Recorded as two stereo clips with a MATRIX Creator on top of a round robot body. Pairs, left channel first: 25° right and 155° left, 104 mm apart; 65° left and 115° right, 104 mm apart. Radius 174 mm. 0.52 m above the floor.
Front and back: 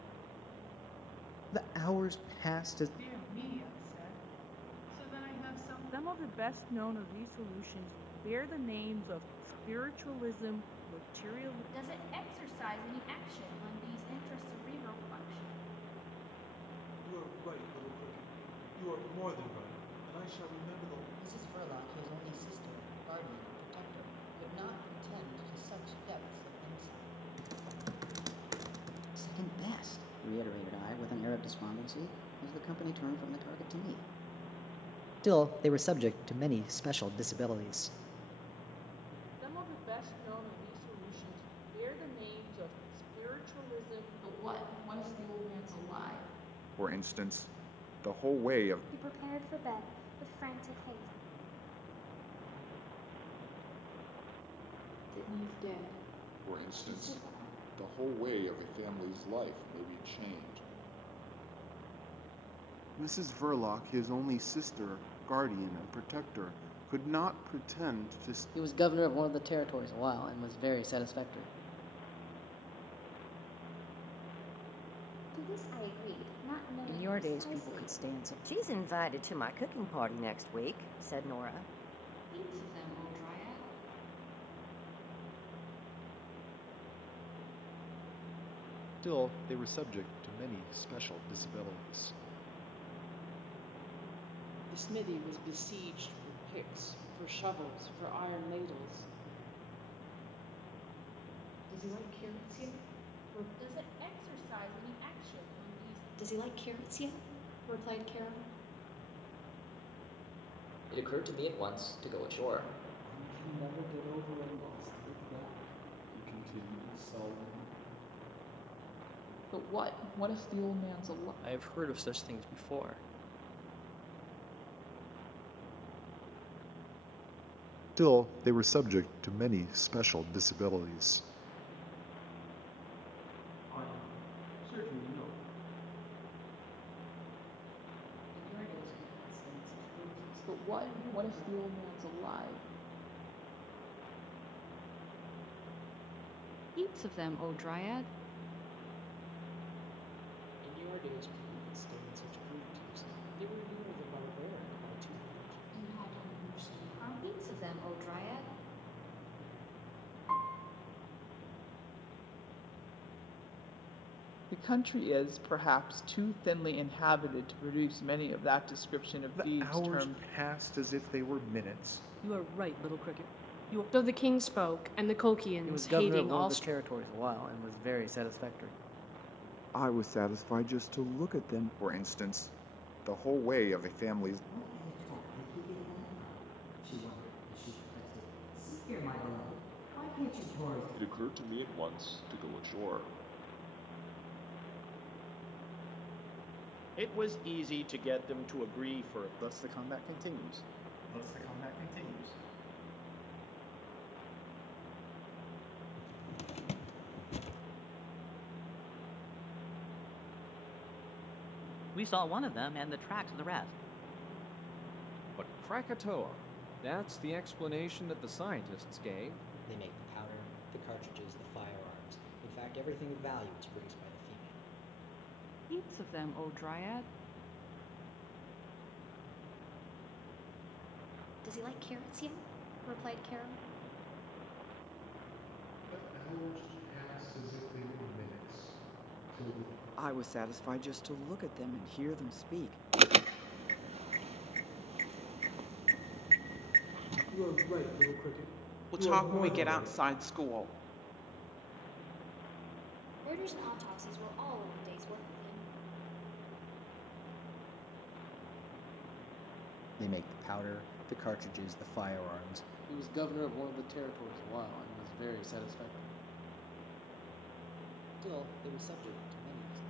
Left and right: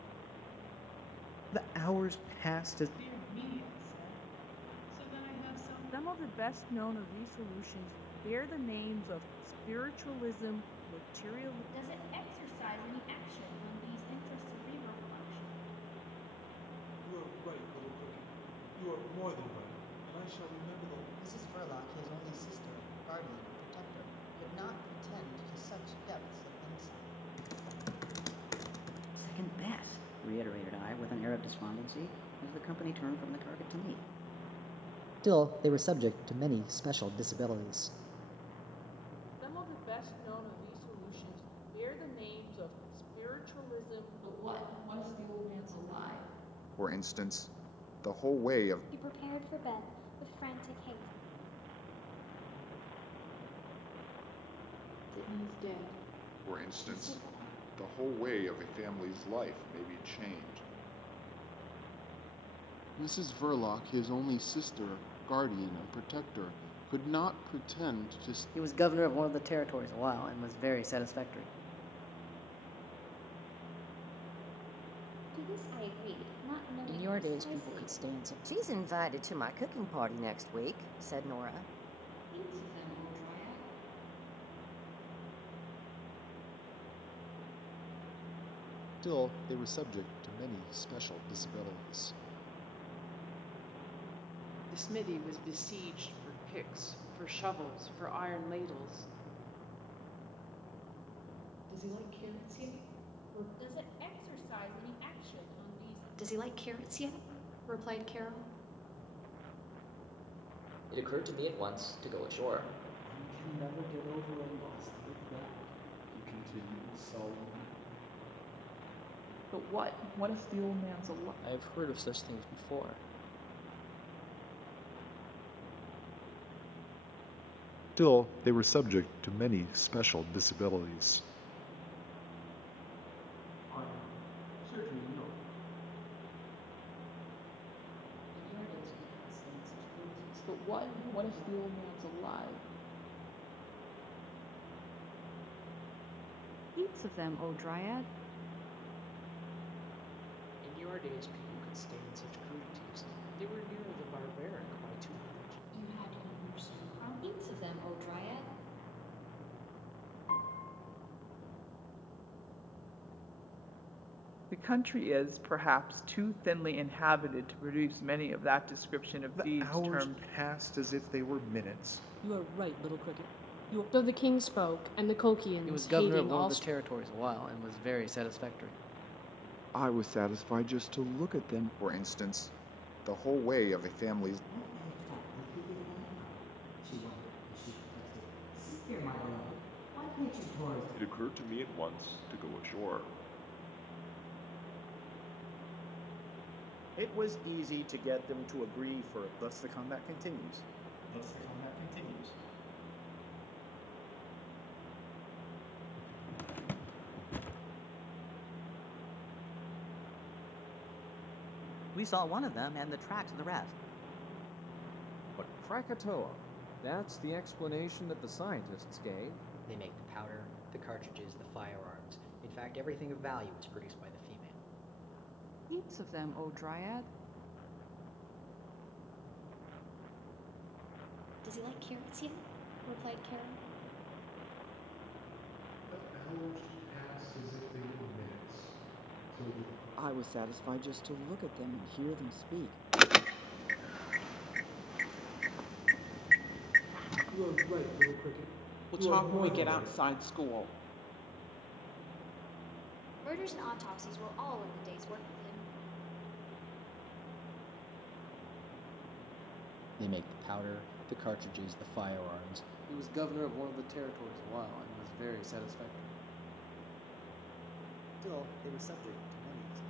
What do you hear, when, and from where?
1.5 s a man speaking: 15° left, 0.8 m
3.0 s a woman speaking: 50° left, 4 m
5.9 s a woman speaking: 110° left, 0.8 m
11.7 s a woman speaking: 55° left, 4 m
17.0 s a man speaking: 25° left, 3.5 m
21.2 s a man speaking: 120° left, 3.5 m
27.4 s typing on a keyboard: 115° left, 1.0 m
29.2 s a man speaking: straight ahead, 1.6 m
35.2 s a man speaking: 115° right, 0.8 m
39.4 s a woman speaking: 110° left, 2.5 m
44.2 s a woman speaking: 115° right, 7.5 m
46.8 s a man speaking: 100° left, 0.9 m
48.9 s a woman speaking: 100° left, 2.5 m
55.1 s a woman speaking: 25° left, 2.5 m
56.5 s a man speaking: 170° left, 1.9 m
63.0 s a man speaking: 100° left, 0.9 m
68.5 s a man speaking: 10° left, 1.3 m
75.3 s a woman speaking: 80° right, 2 m
76.9 s a man speaking: 75° right, 1.1 m
78.5 s a woman speaking: 75° right, 0.7 m
82.3 s a woman speaking: 115° right, 7 m
89.0 s a man speaking: 50° left, 0.8 m
94.7 s a woman speaking: 170° left, 2.5 m
101.7 s a woman speaking: 100° right, 3.5 m
103.6 s a woman speaking: 110° left, 3 m
106.2 s a woman speaking: 30° right, 3 m
110.9 s a man speaking: 65° right, 2.5 m
113.0 s a man speaking: 165° right, 9.5 m
119.5 s a woman speaking: 50° right, 1.7 m
121.4 s a man speaking: 75° left, 1.0 m
128.0 s a man speaking: 120° left, 0.6 m
133.7 s a man speaking: 15° left, 8 m
138.3 s a man speaking: 100° right, 8.5 m
140.5 s a woman speaking: 110° left, 1.4 m
146.8 s a woman speaking: 130° right, 0.9 m
150.6 s a man speaking: 155° left, 3 m
155.7 s a woman speaking: 35° left, 7.5 m
157.2 s a woman speaking: 135° right, 4 m
160.3 s a piano: 75° left, 2.0 m
164.5 s a woman speaking: 45° right, 1.0 m
169.3 s a man speaking: 155° right, 1.4 m
172.2 s a man speaking: 130° right, 0.9 m
173.9 s a woman speaking: 60° left, 0.9 m
175.7 s a man speaking: 175° left, 1.0 m
179.7 s a woman speaking: 40° right, 0.7 m
181.8 s a man speaking: 30° left, 0.8 m
184.5 s a man speaking: 15° left, 6.5 m
190.9 s a man speaking: 130° left, 1.8 m
197.0 s a man speaking: 95° right, 1.2 m
199.4 s a man speaking: 165° right, 0.9 m
201.1 s a man speaking: 45° left, 5.5 m
206.0 s a cupboard door: 5° right, 0.6 m
211.9 s a man speaking: 45° left, 0.7 m
215.4 s a man speaking: 75° left, 0.7 m
219.7 s a man speaking: 35° right, 2 m
225.7 s a woman speaking: 75° right, 1.1 m
231.4 s a woman speaking: 120° right, 1.9 m
235.9 s a man speaking: 5° left, 7.5 m
240.0 s a woman speaking: 115° right, 0.9 m
242.9 s an alarm: 165° left, 0.6 m
247.3 s a man speaking: 70° right, 3 m
248.9 s a woman speaking: 70° left, 1.4 m
253.2 s a woman speaking: 155° left, 3 m
260.0 s a man speaking: 75° right, 1.0 m
262.9 s a man speaking: 60° right, 1.8 m
268.2 s a man speaking: 175° right, 2 m